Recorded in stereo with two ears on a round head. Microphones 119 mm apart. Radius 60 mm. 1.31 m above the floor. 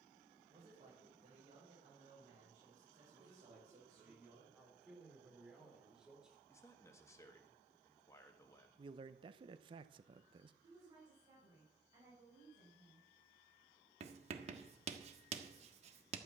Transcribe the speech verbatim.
Was it likely that a young and unknown man should have successfully solved so extreme our feeling of unreality results? Is that necessary? Inquired the lad. We learned definite facts about this. He was my discovery, and I believed in him.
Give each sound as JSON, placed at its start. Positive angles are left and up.
{"t": 0.5, "sound": "a man speaking", "side_deg": -40, "distance_m": 6.5}
{"t": 3.1, "sound": "a man speaking", "side_deg": -5, "distance_m": 9.0}
{"t": 4.5, "sound": "a man speaking", "side_deg": -5, "distance_m": 4.0}
{"t": 6.5, "sound": "a man speaking", "side_deg": 20, "distance_m": 1.8}
{"t": 8.8, "sound": "a man speaking", "side_deg": -40, "distance_m": 0.8}
{"t": 10.6, "sound": "a woman speaking", "side_deg": -30, "distance_m": 6.5}
{"t": 14.0, "sound": "writing", "side_deg": -55, "distance_m": 1.4}